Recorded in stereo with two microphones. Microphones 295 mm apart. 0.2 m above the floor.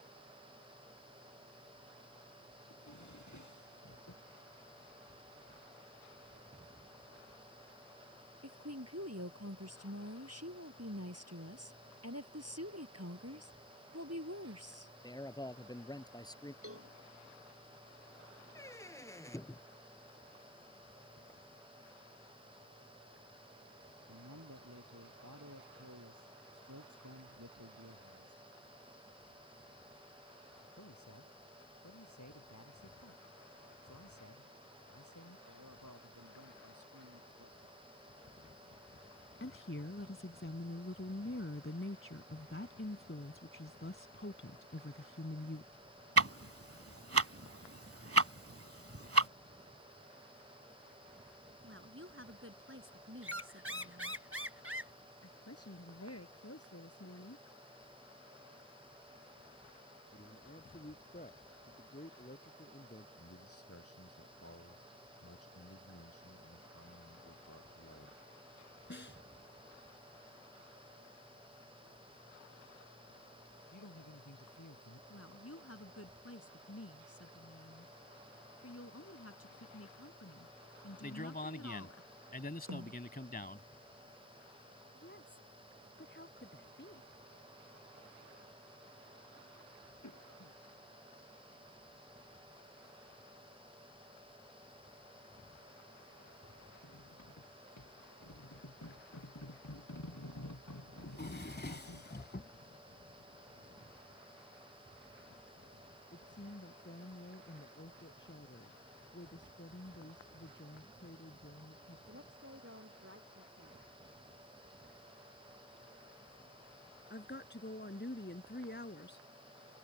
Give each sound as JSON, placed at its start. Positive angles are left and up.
{"t": 2.7, "sound": "a drawer", "side_deg": 75}
{"t": 8.4, "sound": "a woman speaking", "side_deg": -55}
{"t": 15.0, "sound": "a man speaking", "side_deg": 15}
{"t": 16.6, "sound": "a cowbell", "side_deg": -50}
{"t": 18.6, "sound": "a squeak", "side_deg": 10}
{"t": 24.1, "sound": "a man speaking", "side_deg": -75}
{"t": 30.8, "sound": "a man speaking", "side_deg": 70}
{"t": 35.5, "sound": "a man speaking", "side_deg": -80}
{"t": 39.4, "sound": "a woman speaking", "side_deg": 45}
{"t": 46.2, "sound": "ticking", "side_deg": -50}
{"t": 51.6, "sound": "a woman speaking", "side_deg": -45}
{"t": 53.2, "sound": "a squeak", "side_deg": -45}
{"t": 55.2, "sound": "a woman speaking", "side_deg": 55}
{"t": 60.1, "sound": "a man speaking", "side_deg": 30}
{"t": 63.2, "sound": "a man speaking", "side_deg": 50}
{"t": 68.9, "sound": "a snare drum", "side_deg": 40}
{"t": 73.7, "sound": "a man speaking", "side_deg": 75}
{"t": 75.1, "sound": "a woman speaking", "side_deg": 55}
{"t": 81.0, "sound": "a man speaking", "side_deg": 30}
{"t": 82.7, "sound": "a snare drum", "side_deg": -65}
{"t": 85.0, "sound": "a woman speaking", "side_deg": 35}
{"t": 90.0, "sound": "a cough", "side_deg": 75}
{"t": 96.8, "sound": "cutlery clinking", "side_deg": 85}
{"t": 101.0, "sound": "a drawer", "side_deg": 35}
{"t": 106.1, "sound": "a woman speaking", "side_deg": 40}
{"t": 112.1, "sound": "a woman speaking", "side_deg": -50}
{"t": 117.1, "sound": "a woman speaking", "side_deg": 35}